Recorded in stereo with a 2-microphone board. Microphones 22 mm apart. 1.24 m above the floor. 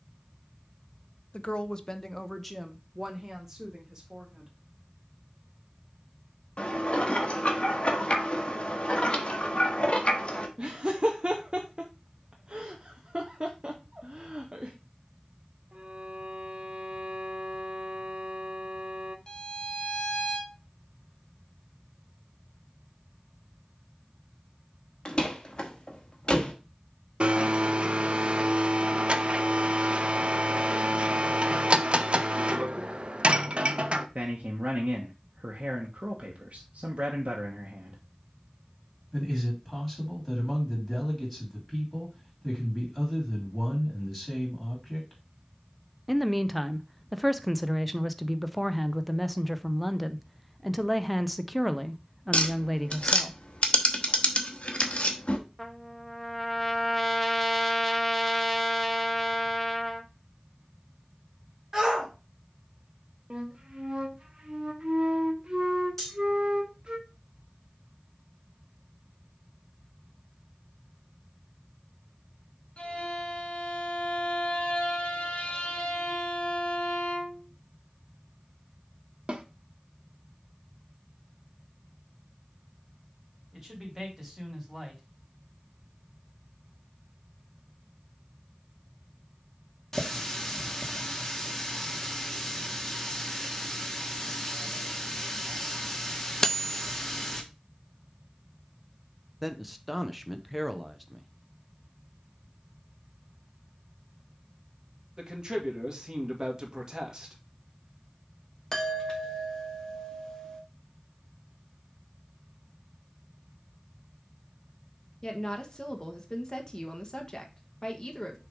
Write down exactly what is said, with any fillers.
The girl was bending over Jim, one hand soothing his forehead. Fanny came running in, her hair in curl papers, some bread and butter in her hand. But is it possible that among the delegates of the people there can be other than one and the same object? In the meantime, the first consideration was to be beforehand with the messenger from London, and to lay hands securely on the young lady herself. It should be baked as soon as light. Then astonishment paralyzed me. The contributors seemed about to protest. Yet not a syllable has been said to you on the subject, by either of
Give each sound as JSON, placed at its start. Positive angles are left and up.
{"t": 1.3, "sound": "a woman speaking", "side_deg": 55, "distance_m": 0.6}
{"t": 6.6, "sound": "dishes clattering", "side_deg": 55, "distance_m": 1.1}
{"t": 10.6, "sound": "laughter", "side_deg": -40, "distance_m": 0.8}
{"t": 15.7, "sound": "a violin", "side_deg": -50, "distance_m": 0.9}
{"t": 19.3, "sound": "a violin", "side_deg": 30, "distance_m": 1.7}
{"t": 25.1, "sound": "a door slam", "side_deg": 40, "distance_m": 1.3}
{"t": 27.2, "sound": "a blender", "side_deg": -55, "distance_m": 0.5}
{"t": 34.1, "sound": "a man speaking", "side_deg": -75, "distance_m": 1.2}
{"t": 39.1, "sound": "a man speaking", "side_deg": 5, "distance_m": 3.5}
{"t": 46.1, "sound": "a woman speaking", "side_deg": 0, "distance_m": 0.6}
{"t": 52.3, "sound": "tapping", "side_deg": 60, "distance_m": 1.0}
{"t": 55.6, "sound": "a trumpet", "side_deg": 5, "distance_m": 0.7}
{"t": 61.7, "sound": "a shout", "side_deg": -20, "distance_m": 3.5}
{"t": 63.3, "sound": "a flute", "side_deg": -45, "distance_m": 1.0}
{"t": 66.0, "sound": "cutlery clinking", "side_deg": 10, "distance_m": 3.5}
{"t": 72.8, "sound": "a violin", "side_deg": 55, "distance_m": 1.6}
{"t": 79.3, "sound": "a snare drum", "side_deg": -50, "distance_m": 1.0}
{"t": 83.5, "sound": "a man speaking", "side_deg": -15, "distance_m": 2.5}
{"t": 89.9, "sound": "a running tap", "side_deg": 15, "distance_m": 1.2}
{"t": 96.4, "sound": "cutlery clinking", "side_deg": 20, "distance_m": 0.6}
{"t": 99.4, "sound": "a man speaking", "side_deg": 0, "distance_m": 0.8}
{"t": 105.2, "sound": "a man speaking", "side_deg": -30, "distance_m": 1.8}
{"t": 108.7, "sound": "a chime", "side_deg": 25, "distance_m": 1.7}
{"t": 115.2, "sound": "a woman speaking", "side_deg": 30, "distance_m": 1.2}